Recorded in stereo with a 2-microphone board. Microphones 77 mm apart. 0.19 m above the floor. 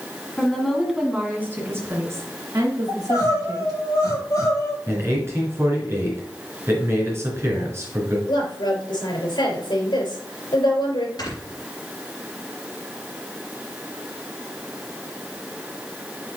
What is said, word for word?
From the moment when Marius took his place and was the substitute. In eighteen forty-eight, it made its appearance for good. Luff rubbed the side of his head, saying this, and then wondering.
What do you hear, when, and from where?
0.4 s a woman speaking: 10° left (ahead or behind), 1.8 m; by 3.8 s 55° right (ahead or behind), 3.5 m
2.9 s crying: 45° left (ahead or behind), 4.5 m
4.9 s a man speaking: 35° right (ahead or behind), 3 m
8.3 s a woman speaking: 70° left (ahead or behind), 4 m
11.2 s snoring: 55° left (ahead or behind), 4 m